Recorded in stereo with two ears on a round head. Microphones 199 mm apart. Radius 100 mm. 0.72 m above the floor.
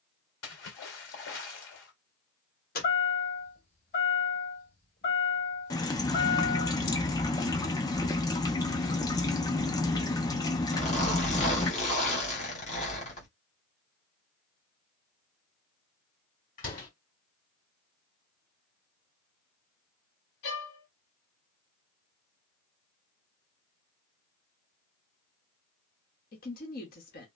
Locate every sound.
0.4 s a splash: 70° left (ahead or behind), 1.8 m
2.8 s a chime: 50° left (ahead or behind), 1.5 m
5.7 s dripping: 20° left (ahead or behind), 0.5 m
10.7 s a zipper: 35° left (ahead or behind), 1.4 m
16.6 s a door slam: 40° left (ahead or behind), 2 m
20.4 s a violin: 65° left (ahead or behind), 1.2 m
26.3 s a woman speaking: 45° left (ahead or behind), 1.3 m